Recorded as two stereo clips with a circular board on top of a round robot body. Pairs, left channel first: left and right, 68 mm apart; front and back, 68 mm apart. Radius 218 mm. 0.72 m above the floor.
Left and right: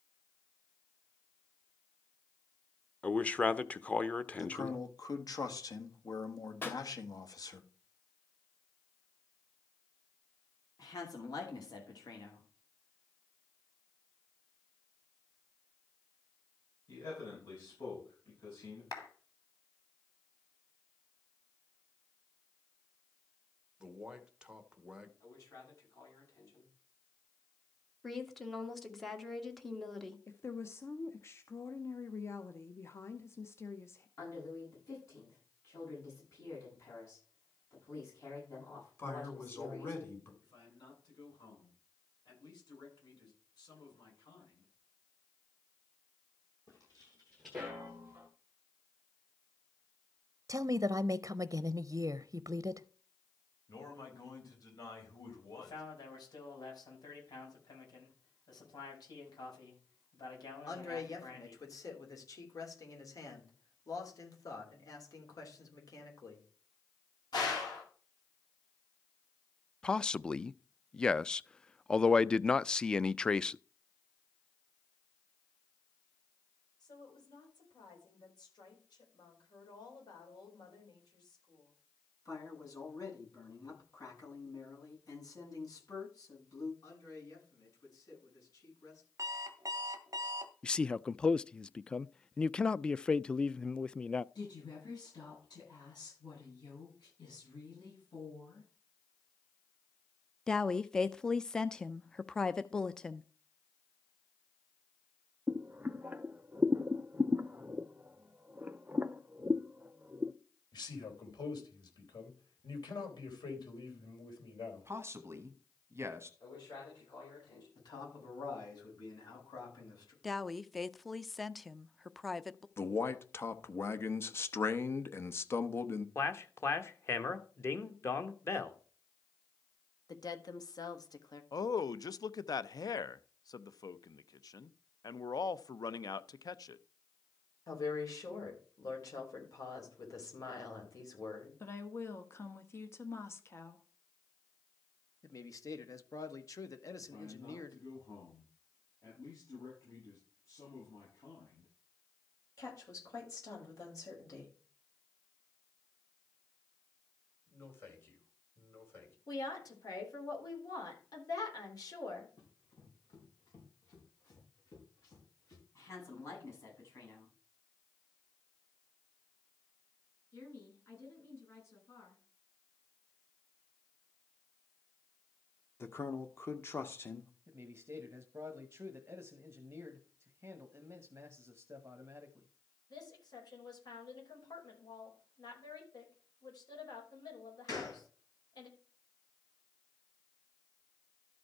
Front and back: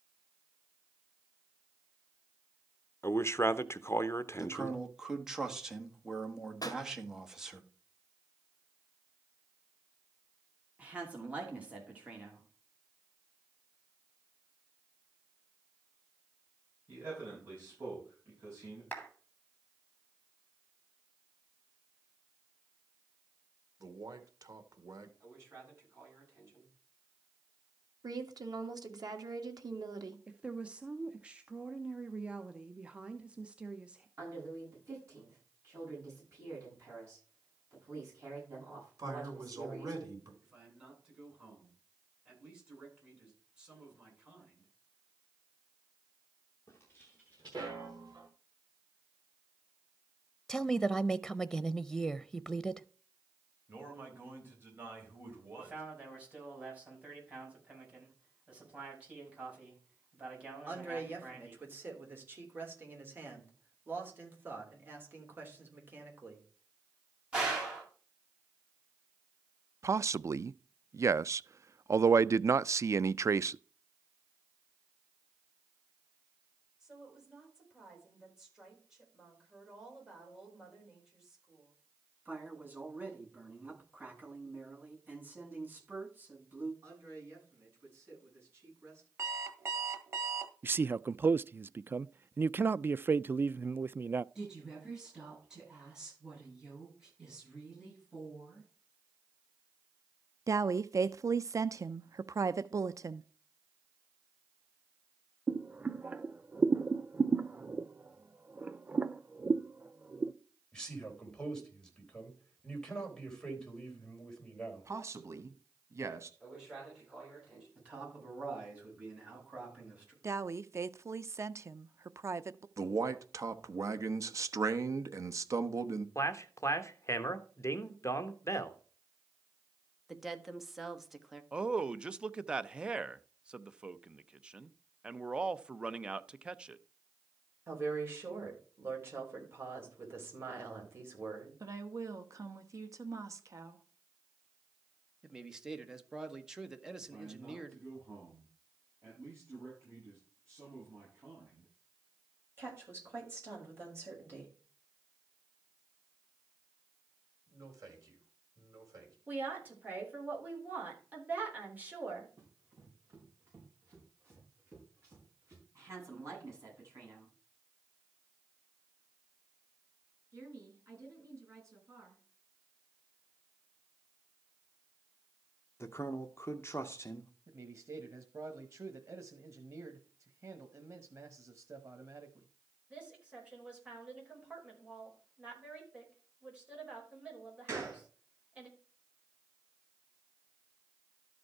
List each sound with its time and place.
3.0 s a man speaking: 30° left, 1.0 m
4.4 s a man speaking: 100° left, 2 m
6.6 s a pop: 30° left, 1.6 m
10.8 s a woman speaking: 110° left, 2.5 m
16.9 s a man speaking: 120° left, 6.5 m
18.9 s a clap: 65° left, 3 m
23.8 s a man speaking: 165° right, 1.9 m
25.2 s a man speaking: 130° left, 7 m
28.0 s a woman speaking: straight behind, 2.0 m
30.3 s a woman speaking: 115° left, 1.1 m
34.2 s a woman speaking: 125° left, 7.5 m
39.0 s a man speaking: 145° left, 5 m
40.4 s a man speaking: 110° left, 8.5 m
46.7 s footsteps: 60° left, 0.9 m; by 48.3 s 145° right, 1.2 m
50.5 s a woman speaking: 85° right, 0.7 m
53.7 s a man speaking: 125° left, 4 m
55.6 s a man speaking: 110° left, 5 m
60.7 s a man speaking: 120° left, 3.5 m
67.3 s a gunshot: 105° left, 7 m
69.8 s a man speaking: 165° left, 0.5 m
76.8 s a woman speaking: 100° left, 6 m
82.2 s a man speaking: 120° left, 9 m
86.8 s a man speaking: 125° left, 7 m
89.2 s an alarm clock: 130° right, 0.9 m
90.6 s a man speaking: 155° left, 0.5 m
94.3 s a woman speaking: 100° left, 8.5 m
100.5 s a woman speaking: 165° left, 0.6 m
105.5 s boiling: 130° right, 0.8 m
110.7 s a man speaking: 80° left, 3.5 m
114.8 s a man speaking: 140° right, 1.5 m
116.4 s a man speaking: 100° left, 6 m
117.8 s a man speaking: 110° left, 7 m
120.2 s a woman speaking: straight behind, 0.8 m
122.8 s a man speaking: 140° left, 1.1 m
126.2 s a man speaking: 45° left, 1.4 m
130.1 s a woman speaking: 95° left, 1.6 m
131.5 s a man speaking: 105° left, 0.7 m
137.7 s a woman speaking: 125° left, 3.5 m
141.6 s a woman speaking: 140° left, 1.7 m
145.2 s a man speaking: 100° left, 1.5 m
147.0 s a man speaking: 135° left, 8.5 m
152.6 s a woman speaking: 125° left, 6 m
157.5 s a man speaking: 145° left, 4.5 m
159.3 s a woman speaking: 115° left, 4 m
162.4 s running footsteps: 125° left, 5 m
165.8 s a woman speaking: 135° left, 7.5 m
170.3 s a woman speaking: 135° left, 7.5 m
175.8 s a man speaking: 45° left, 1.1 m
177.5 s a man speaking: 140° right, 1.3 m
182.9 s a woman speaking: 110° left, 5 m
187.7 s a gunshot: 125° left, 4.5 m